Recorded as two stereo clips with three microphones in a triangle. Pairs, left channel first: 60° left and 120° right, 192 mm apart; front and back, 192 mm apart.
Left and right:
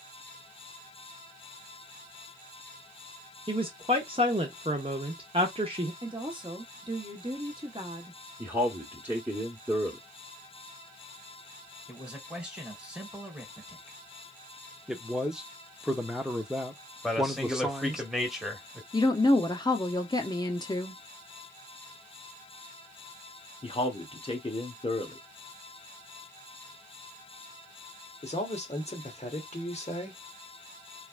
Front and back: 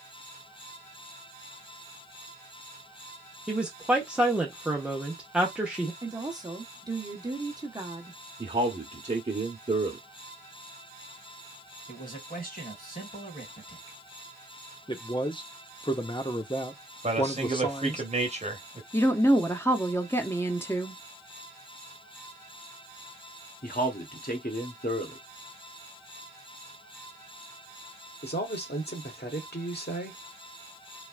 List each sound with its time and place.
3.5 s a woman speaking: 100° right, 0.8 m
6.0 s a woman speaking: 140° right, 0.9 m
8.4 s a man speaking: 170° left, 1.0 m
11.9 s a man speaking: 35° right, 1.8 m
14.9 s a man speaking: 35° right, 0.7 m
17.0 s a man speaking: 150° left, 1.1 m
18.9 s a woman speaking: 55° left, 0.6 m
23.6 s a man speaking: 5° left, 1.0 m
28.2 s a man speaking: 10° left, 1.2 m